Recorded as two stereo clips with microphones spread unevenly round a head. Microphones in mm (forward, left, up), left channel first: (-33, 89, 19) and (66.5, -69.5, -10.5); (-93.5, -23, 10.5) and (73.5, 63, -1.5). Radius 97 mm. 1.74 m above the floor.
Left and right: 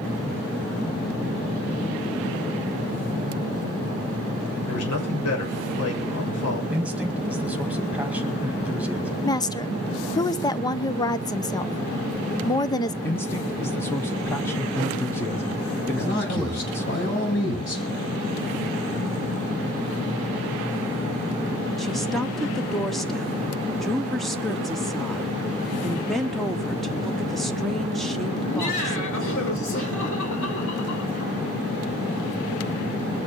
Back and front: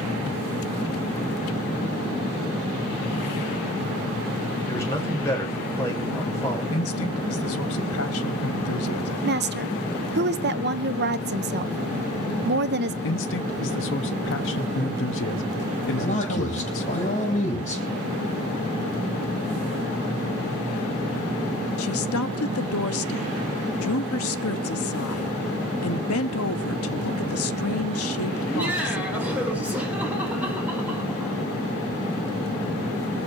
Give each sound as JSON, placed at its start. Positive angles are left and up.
{"t": 4.7, "sound": "a man speaking", "azimuth_deg": 130, "distance_m": 7.5}
{"t": 6.7, "sound": "a man speaking", "azimuth_deg": -145, "distance_m": 2.0}
{"t": 9.2, "sound": "a woman speaking", "azimuth_deg": 60, "distance_m": 1.0}
{"t": 13.0, "sound": "a man speaking", "azimuth_deg": -165, "distance_m": 1.2}
{"t": 16.0, "sound": "a man speaking", "azimuth_deg": 155, "distance_m": 7.5}
{"t": 21.8, "sound": "a woman speaking", "azimuth_deg": -150, "distance_m": 1.0}
{"t": 28.3, "sound": "laughter", "azimuth_deg": 110, "distance_m": 5.5}